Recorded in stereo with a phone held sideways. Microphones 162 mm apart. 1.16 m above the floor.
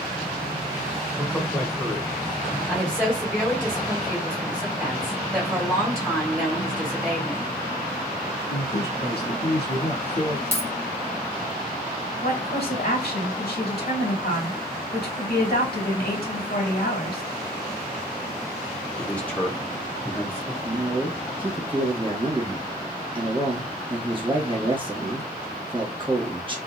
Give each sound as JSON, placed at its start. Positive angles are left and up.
{"t": 1.2, "sound": "a man speaking", "side_deg": 0, "distance_m": 1.6}
{"t": 2.7, "sound": "a woman speaking", "side_deg": 0, "distance_m": 1.4}
{"t": 8.5, "sound": "a man speaking", "side_deg": 85, "distance_m": 1.5}
{"t": 10.5, "sound": "a dropped coin", "side_deg": 40, "distance_m": 0.6}
{"t": 12.2, "sound": "a woman speaking", "side_deg": 75, "distance_m": 1.4}
{"t": 19.0, "sound": "a man speaking", "side_deg": 10, "distance_m": 0.7}
{"t": 20.6, "sound": "a man speaking", "side_deg": -30, "distance_m": 1.1}